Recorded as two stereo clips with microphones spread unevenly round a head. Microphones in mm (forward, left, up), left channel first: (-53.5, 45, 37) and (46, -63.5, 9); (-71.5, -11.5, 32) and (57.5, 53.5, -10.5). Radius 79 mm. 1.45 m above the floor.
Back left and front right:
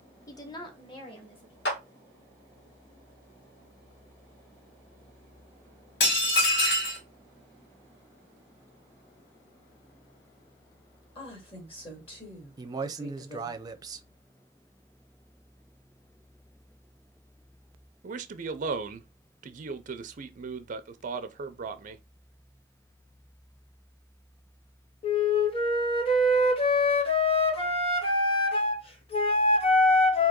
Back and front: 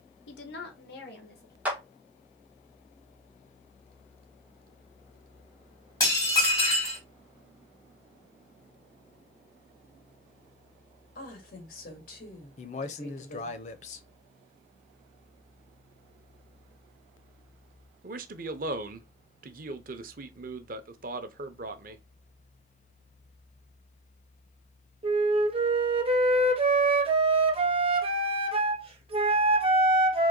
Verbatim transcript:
He did not marry on this occasion. I think so too. He moistened his dry lips. I wish to be alone, to yield to the sweet mood that the thought of her brought me.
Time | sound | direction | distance
0.3 | a woman speaking | 155° right | 0.8 m
1.6 | a clap | 105° left | 1.6 m
6.0 | dishes clattering | 145° left | 2.5 m
11.2 | a woman speaking | 175° right | 2 m
12.6 | a man speaking | 115° right | 0.6 m
18.0 | a man speaking | 10° right | 0.7 m
25.0 | a flute | 75° left | 1.0 m